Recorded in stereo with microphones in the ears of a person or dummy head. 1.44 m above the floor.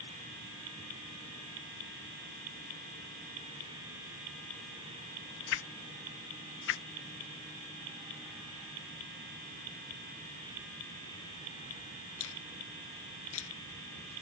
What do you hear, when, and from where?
5.5 s a whoosh: 70° left (ahead or behind)
12.2 s a finger snap: 75° left (ahead or behind)